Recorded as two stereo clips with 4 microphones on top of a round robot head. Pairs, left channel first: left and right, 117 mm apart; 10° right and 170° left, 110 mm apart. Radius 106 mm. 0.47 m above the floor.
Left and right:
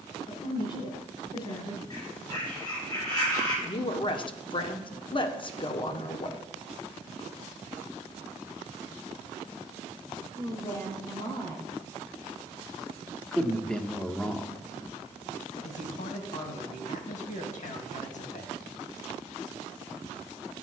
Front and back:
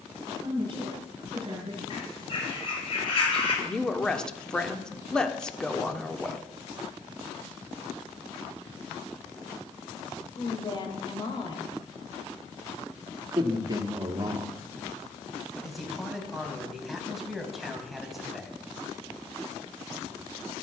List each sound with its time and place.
0.3 s a woman speaking: 130° left, 2 m
1.9 s a bird: 30° left, 5 m
3.6 s a woman speaking: 70° left, 1.3 m
10.4 s a woman speaking: 30° left, 2.5 m
13.3 s a man speaking: 170° left, 1.4 m
15.6 s a man speaking: 80° left, 3 m